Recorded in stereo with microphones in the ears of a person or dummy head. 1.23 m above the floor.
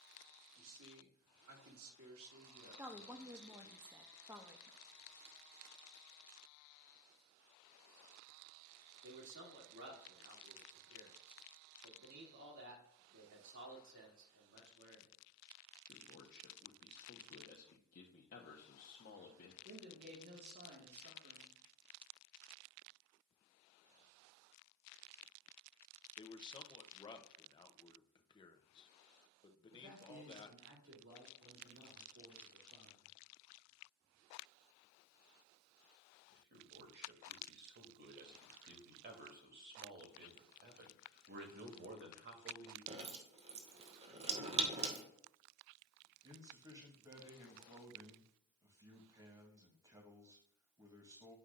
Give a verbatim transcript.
You see, I can scarcely hear. Charlie, one word more, he said, following him. They were somewhat rough in outward appearance, but beneath all that, they had solid sense and much learning. His lordship would be so good as to give me ever so small a bit. Wyndham gave no sign of suffering. They were somewhat rough in outward appearance, but beneath that all that, an active life when you're not the force of the fire. Your lordship would be so good as to give me ever so small a bit of heaven, were it no more than half a league. Insufficient bedding and clothing, a few pans and kettles, with their sole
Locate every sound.
0.6 s a man speaking: 75° right (ahead or behind), 2 m
2.8 s a woman speaking: 10° right (ahead or behind), 0.6 m
9.0 s a man speaking: 65° right (ahead or behind), 2.5 m
15.9 s a man speaking: 45° left (ahead or behind), 1.0 m
19.6 s a man speaking: 50° right (ahead or behind), 1.8 m
26.2 s a man speaking: 25° left (ahead or behind), 0.8 m
29.7 s a man speaking: 70° right (ahead or behind), 2 m
36.3 s a man speaking: 45° right (ahead or behind), 1.1 m
42.9 s dripping: 35° right (ahead or behind), 1.4 m
46.2 s a man speaking: 15° right (ahead or behind), 0.9 m